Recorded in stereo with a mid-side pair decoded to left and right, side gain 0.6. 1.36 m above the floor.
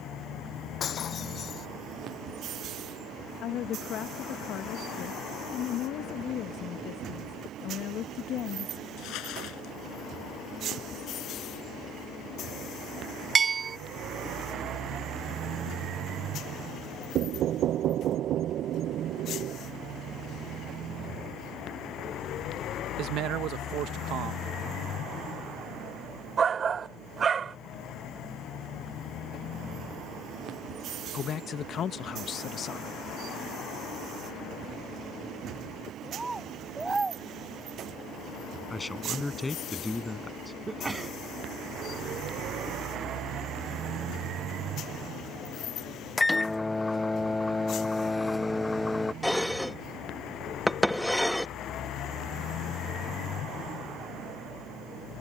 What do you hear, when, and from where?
0.8 s breaking glass: 40° left
3.4 s a woman speaking: 60° left
9.0 s crumpling: 65° left
13.3 s a bell: 35° right
17.1 s knocking: 55° right
23.0 s a man speaking: 65° right
26.4 s a shout: 35° right
31.1 s a man speaking: 45° left
36.0 s a bird: 15° right
38.7 s a man speaking: 10° left
40.7 s a sneeze: 20° right
46.2 s a microwave: 10° left
49.2 s dishes clattering: straight ahead